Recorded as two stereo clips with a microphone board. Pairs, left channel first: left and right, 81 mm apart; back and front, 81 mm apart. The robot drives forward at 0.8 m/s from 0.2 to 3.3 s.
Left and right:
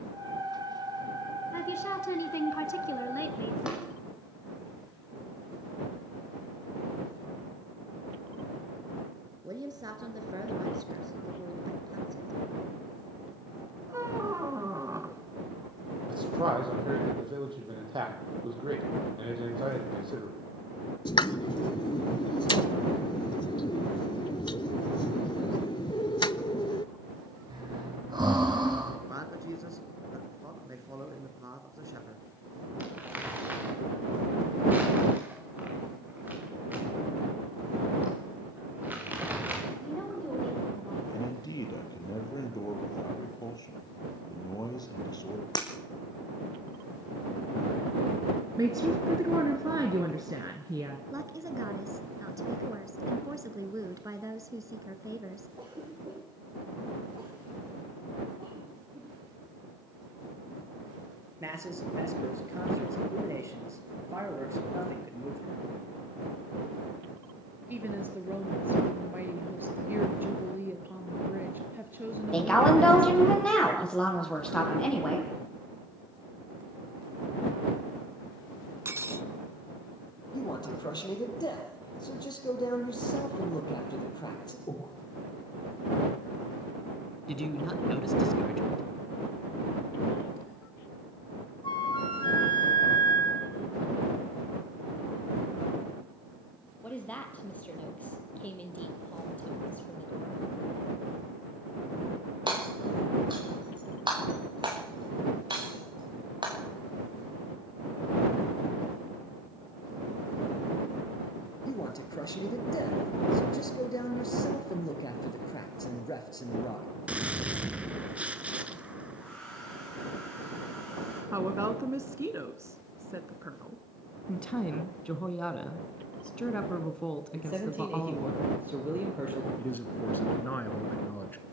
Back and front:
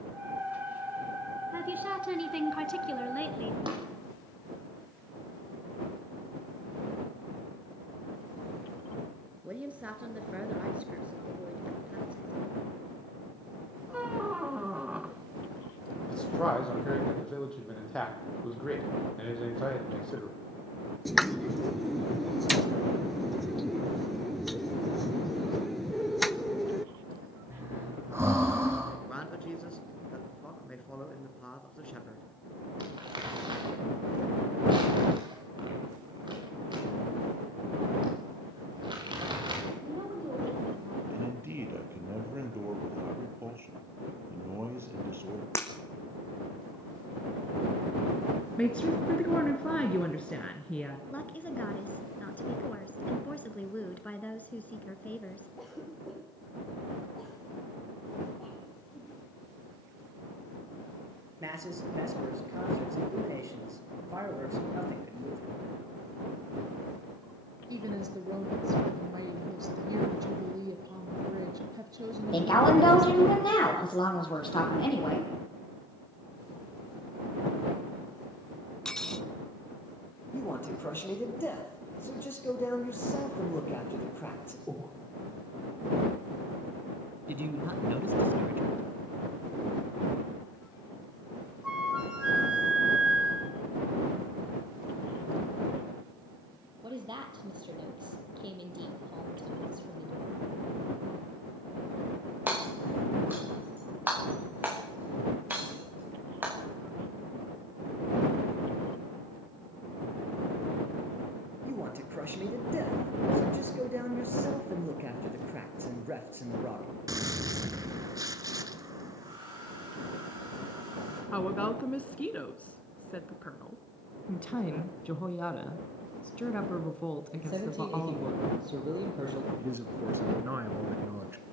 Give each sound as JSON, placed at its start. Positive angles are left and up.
{"t": 1.5, "sound": "a woman speaking", "azimuth_deg": 45, "distance_m": 1.6}
{"t": 3.7, "sound": "tapping", "azimuth_deg": -10, "distance_m": 6.5}
{"t": 9.4, "sound": "a woman speaking", "azimuth_deg": -70, "distance_m": 2.5}
{"t": 13.9, "sound": "a squeak", "azimuth_deg": -65, "distance_m": 1.0}
{"t": 16.1, "sound": "a man speaking", "azimuth_deg": -100, "distance_m": 5.0}
{"t": 21.1, "sound": "a pop", "azimuth_deg": 90, "distance_m": 0.5}
{"t": 27.5, "sound": "breathing", "azimuth_deg": -60, "distance_m": 4.0}
{"t": 29.1, "sound": "a man speaking", "azimuth_deg": -105, "distance_m": 2.0}
{"t": 32.8, "sound": "crumpling", "azimuth_deg": -20, "distance_m": 6.0}
{"t": 39.8, "sound": "a woman speaking", "azimuth_deg": 10, "distance_m": 9.5}
{"t": 41.1, "sound": "a man speaking", "azimuth_deg": 55, "distance_m": 3.0}
{"t": 45.5, "sound": "breaking glass", "azimuth_deg": 125, "distance_m": 3.5}
{"t": 48.6, "sound": "a woman speaking", "azimuth_deg": -110, "distance_m": 1.7}
{"t": 51.1, "sound": "a woman speaking", "azimuth_deg": -115, "distance_m": 1.9}
{"t": 55.6, "sound": "a cough", "azimuth_deg": -95, "distance_m": 9.5}
{"t": 61.4, "sound": "a man speaking", "azimuth_deg": -40, "distance_m": 3.5}
{"t": 67.7, "sound": "a woman speaking", "azimuth_deg": -30, "distance_m": 2.5}
{"t": 72.3, "sound": "a woman speaking", "azimuth_deg": 170, "distance_m": 6.5}
{"t": 78.8, "sound": "cutlery clinking", "azimuth_deg": -105, "distance_m": 0.7}
{"t": 80.3, "sound": "a man speaking", "azimuth_deg": 120, "distance_m": 5.0}
{"t": 84.7, "sound": "breathing", "azimuth_deg": 80, "distance_m": 5.5}
{"t": 87.3, "sound": "a man speaking", "azimuth_deg": 10, "distance_m": 1.2}
{"t": 91.6, "sound": "a flute", "azimuth_deg": 80, "distance_m": 3.0}
{"t": 96.8, "sound": "a woman speaking", "azimuth_deg": 20, "distance_m": 3.5}
{"t": 102.5, "sound": "hammering", "azimuth_deg": -65, "distance_m": 8.0}
{"t": 111.7, "sound": "a man speaking", "azimuth_deg": 60, "distance_m": 3.0}
{"t": 117.1, "sound": "a gunshot", "azimuth_deg": -20, "distance_m": 1.0}
{"t": 119.2, "sound": "a hair dryer", "azimuth_deg": 10, "distance_m": 10.0}
{"t": 121.3, "sound": "a woman speaking", "azimuth_deg": -120, "distance_m": 1.4}
{"t": 124.3, "sound": "a woman speaking", "azimuth_deg": 145, "distance_m": 1.3}
{"t": 127.3, "sound": "a man speaking", "azimuth_deg": -25, "distance_m": 3.5}
{"t": 129.6, "sound": "a man speaking", "azimuth_deg": 35, "distance_m": 1.7}